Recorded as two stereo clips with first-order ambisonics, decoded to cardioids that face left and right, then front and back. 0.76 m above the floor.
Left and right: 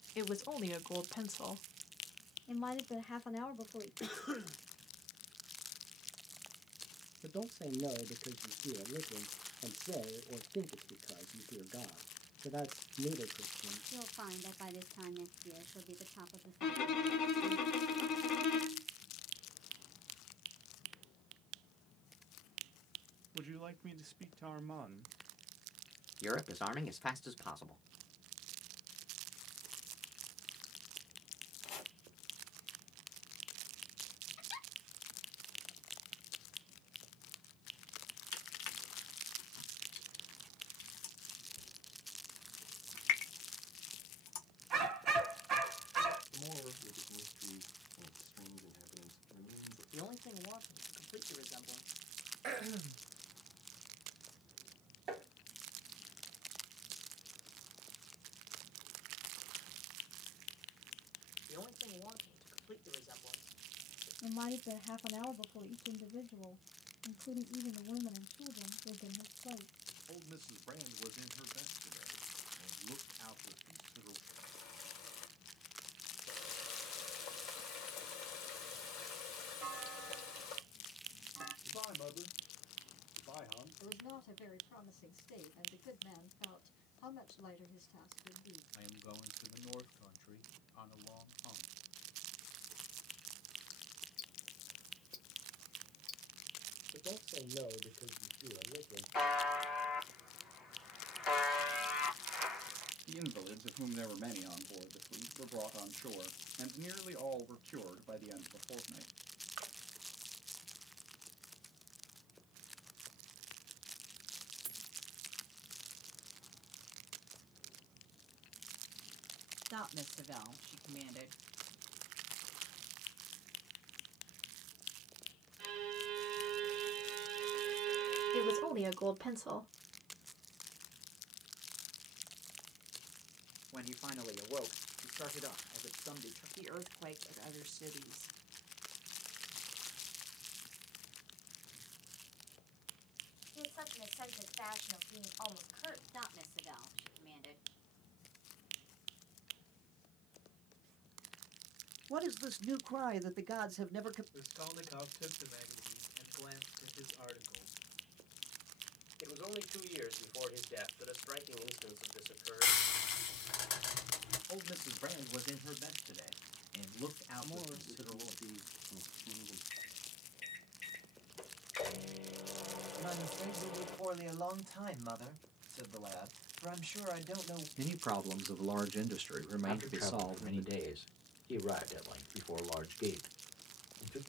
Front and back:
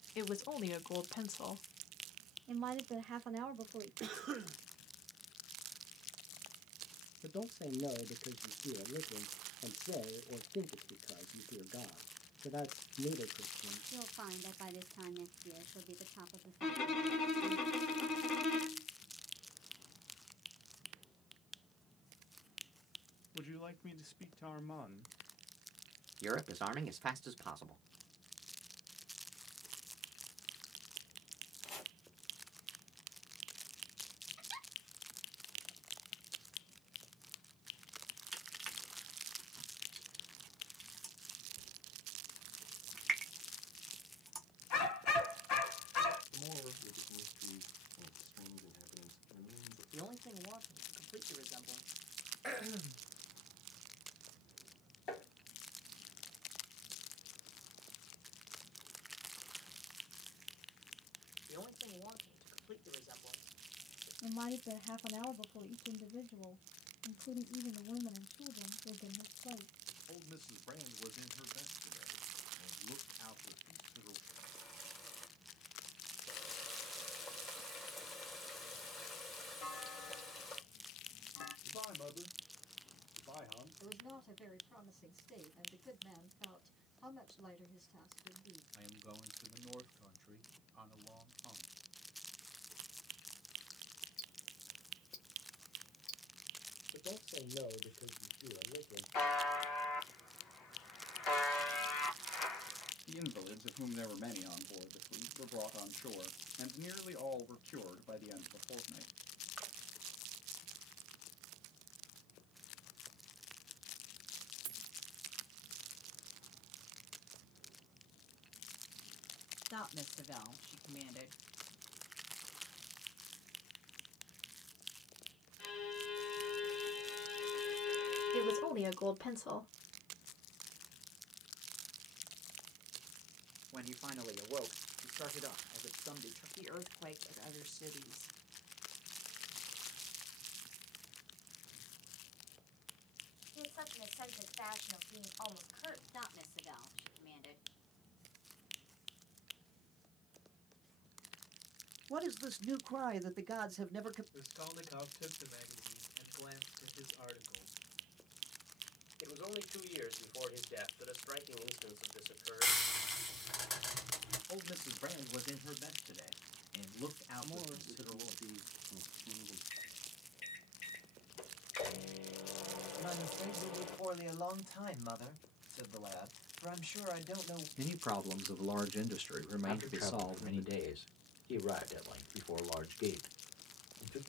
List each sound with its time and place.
0.1 s a woman speaking: 25° left, 0.7 m
2.5 s a woman speaking: 145° left, 0.8 m
4.0 s a cough: 155° left, 0.7 m
7.2 s a man speaking: 10° right, 0.7 m
13.9 s a woman speaking: 145° right, 0.8 m
16.6 s a violin: 50° left, 1.2 m
23.3 s a man speaking: 55° right, 0.6 m
26.2 s a man speaking: 150° left, 0.7 m
31.6 s chopping: 60° left, 2.0 m
34.4 s a giggle: 90° left, 1.0 m
38.3 s crushing: 95° left, 1.2 m
44.7 s a dog barking: 30° right, 1.7 m
46.3 s a man speaking: 40° left, 1.6 m
49.9 s a man speaking: 90° left, 0.8 m
52.4 s throat clearing: 75° right, 1.4 m
55.1 s tapping: 40° right, 1.8 m
61.5 s a man speaking: 25° left, 2.5 m
64.2 s a woman speaking: 35° left, 0.9 m
70.1 s a man speaking: 40° right, 1.1 m
74.3 s a running tap: 65° left, 1.7 m
79.6 s a clunk: 25° right, 1.4 m
81.7 s a man speaking: 50° left, 1.8 m
83.8 s a woman speaking: 80° left, 1.8 m
88.7 s a man speaking: 95° left, 1.0 m
94.2 s ticking: 45° left, 1.1 m
96.9 s a man speaking: 10° right, 1.7 m
99.1 s a buzzer: 30° left, 2 m
103.1 s a man speaking: 30° right, 1.0 m
109.6 s a splash: 100° right, 0.6 m
114.7 s a dropped coin: 150° right, 0.7 m
119.7 s a woman speaking: 45° right, 0.9 m
125.6 s a violin: 50° right, 1.2 m
128.3 s a woman speaking: 25° right, 1.6 m
133.7 s a man speaking: 155° left, 1.0 m
136.6 s a woman speaking: 55° right, 1.1 m
143.6 s a woman speaking: 20° left, 2.5 m
146.1 s a woman speaking: 10° right, 1.7 m
152.1 s a man speaking: 125° right, 0.6 m
154.3 s a man speaking: 15° left, 2.5 m
157.5 s tearing paper: 65° left, 2.0 m
159.2 s a man speaking: 15° left, 2.5 m
162.6 s frying: 75° left, 2.0 m
164.5 s a man speaking: 20° left, 1.5 m
167.4 s a man speaking: straight behind, 0.9 m
169.7 s a microwave: 25° left, 2.5 m
173.0 s a man speaking: 20° right, 1.9 m
177.8 s a man speaking: 40° right, 0.7 m
179.7 s a man speaking: 25° left, 2.5 m